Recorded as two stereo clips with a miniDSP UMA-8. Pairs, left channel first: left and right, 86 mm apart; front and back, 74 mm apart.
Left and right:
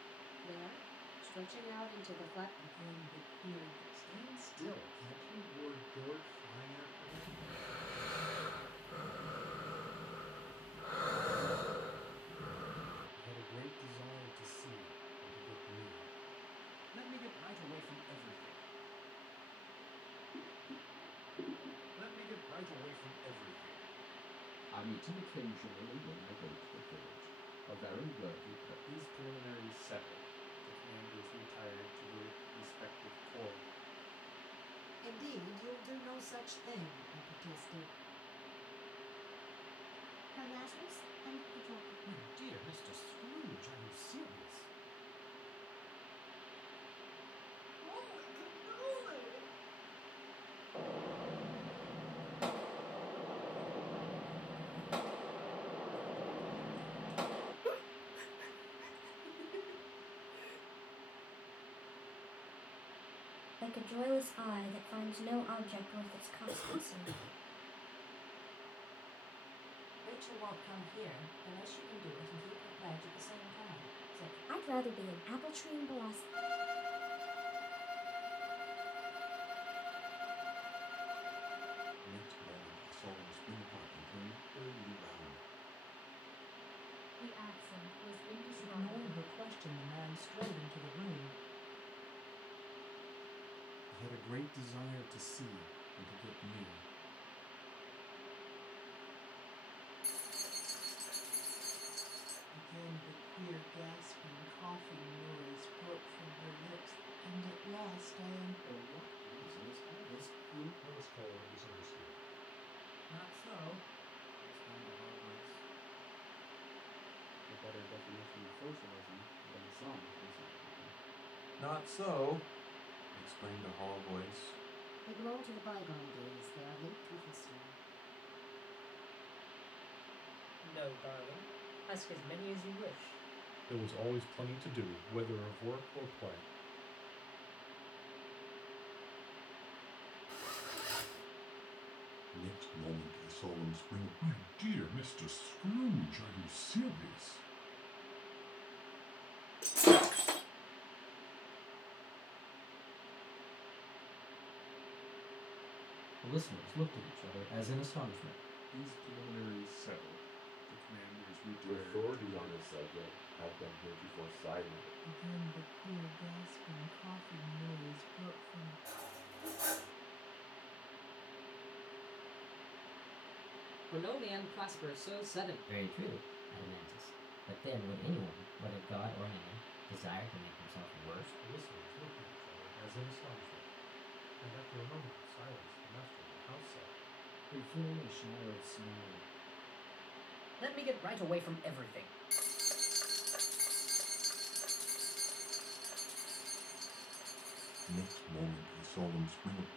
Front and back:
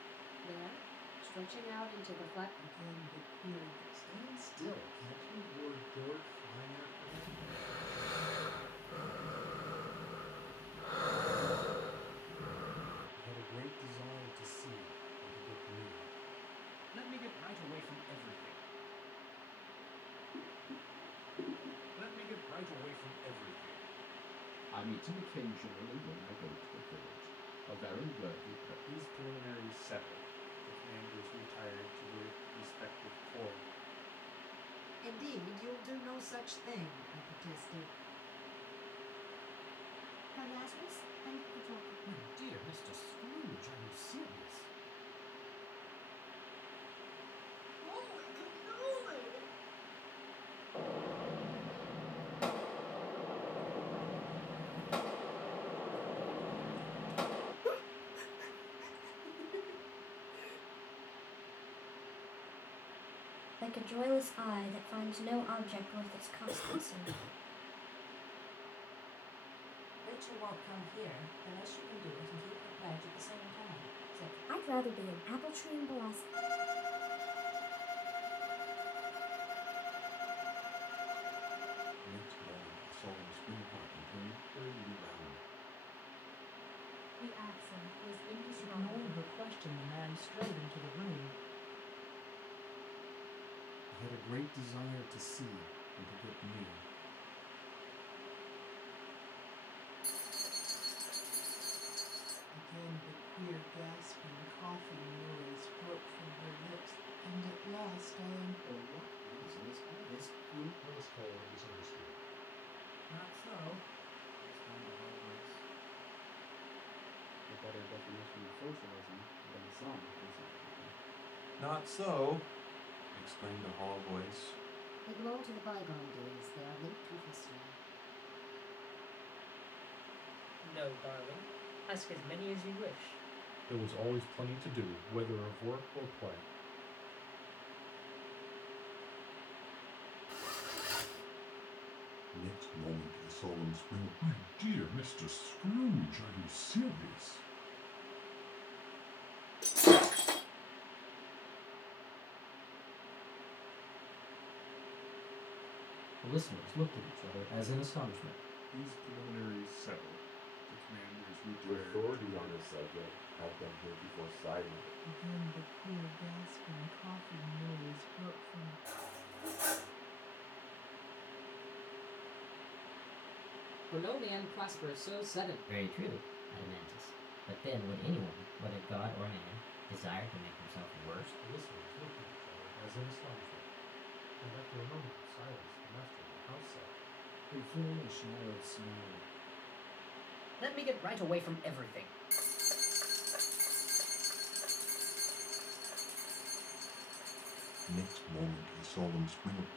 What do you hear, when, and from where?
0.4 s a woman speaking: 45° left, 1.2 m
2.6 s a woman speaking: 30° left, 1.1 m
3.9 s a man speaking: 20° left, 3 m
7.1 s breathing: 15° left, 2.5 m
13.2 s a man speaking: 135° right, 1.7 m
16.9 s a man speaking: 70° right, 1.4 m
20.3 s boiling: 10° left, 2.5 m
22.0 s a man speaking: 40° right, 1.0 m
24.7 s a man speaking: 55° left, 1.8 m
28.9 s a man speaking: 65° right, 1.5 m
35.0 s a woman speaking: 110° right, 1.4 m
40.3 s a woman speaking: 10° left, 2.5 m
42.0 s a man speaking: 15° right, 2 m
47.8 s a woman speaking: 105° right, 1.6 m
50.7 s a gunshot: 35° right, 0.8 m
57.6 s a giggle: 25° left, 1.2 m
63.6 s a woman speaking: 130° right, 1.0 m
66.5 s a cough: 140° right, 1.3 m
70.0 s a woman speaking: 25° left, 2.5 m
74.5 s a woman speaking: 15° left, 1.1 m
76.3 s a violin: 15° right, 0.6 m
82.0 s a man speaking: 20° right, 1.6 m
87.2 s a woman speaking: 140° left, 1.0 m
88.6 s a woman speaking: 115° right, 1.2 m
90.4 s a snare drum: 130° left, 1.7 m
93.9 s a man speaking: 5° right, 2.5 m
100.0 s keys jangling: straight ahead, 2 m
102.5 s a woman speaking: 10° right, 1.9 m
108.7 s a man speaking: 145° left, 1.1 m
110.8 s a man speaking: 20° left, 3.5 m
113.1 s a man speaking: straight ahead, 2.5 m
117.5 s a man speaking: 5° right, 3 m
121.6 s a man speaking: 95° left, 1.1 m
125.1 s a woman speaking: 30° left, 2.5 m
130.6 s a woman speaking: 110° left, 1.2 m
133.7 s a man speaking: 175° left, 1.2 m
140.3 s a zipper: 140° left, 1.4 m
142.3 s a man speaking: straight ahead, 1.8 m
144.2 s a man speaking: straight ahead, 2.5 m
149.6 s breaking glass: 25° left, 3 m
156.2 s a man speaking: 15° left, 2.5 m
158.7 s a man speaking: 50° left, 1.7 m
161.6 s a man speaking: 15° left, 3 m
165.0 s a woman speaking: 170° left, 1.0 m
168.8 s cutlery clinking: 130° right, 0.8 m
173.9 s a man speaking: 10° right, 2.5 m
175.7 s a man speaking: 125° right, 1.5 m
181.4 s a man speaking: 20° left, 3 m
187.5 s a man speaking: 10° left, 2.5 m
190.6 s a man speaking: 40° right, 0.9 m
192.3 s keys jangling: 175° left, 0.7 m
197.9 s a man speaking: 80° right, 1.0 m